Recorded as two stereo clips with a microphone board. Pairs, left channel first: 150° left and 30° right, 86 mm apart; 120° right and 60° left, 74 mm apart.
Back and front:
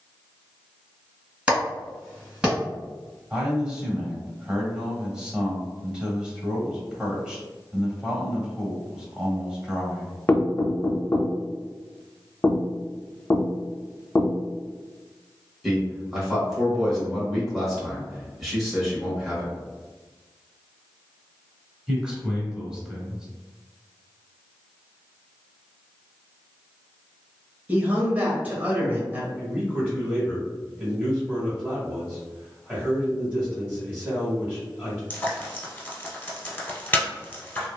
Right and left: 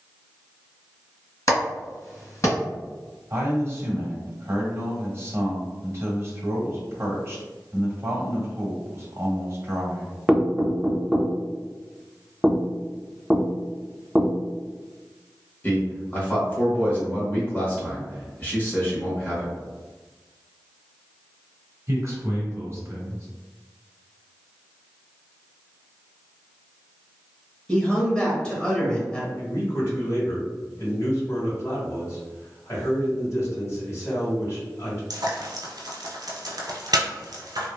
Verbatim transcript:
I. Sumac Cardinal had sung until his throat was parched and the fountain of hope was almost dry. I fought four boys in one week last time, and she says she won't have it. He explained those things. He hung back to utter it. A week or two later, in New Smyrna Flatwoods, I heard in the distance a sound which I...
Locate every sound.
1.5 s a clap: 105° right, 1.7 m
3.3 s a man speaking: 45° left, 1.2 m
10.3 s knocking: 130° left, 0.8 m
15.6 s a man speaking: 110° right, 1.5 m
21.9 s a man speaking: 50° left, 1.3 m
27.7 s a man speaking: 60° right, 0.9 m
29.4 s a man speaking: 115° right, 1.8 m
35.1 s frying: 80° left, 1.0 m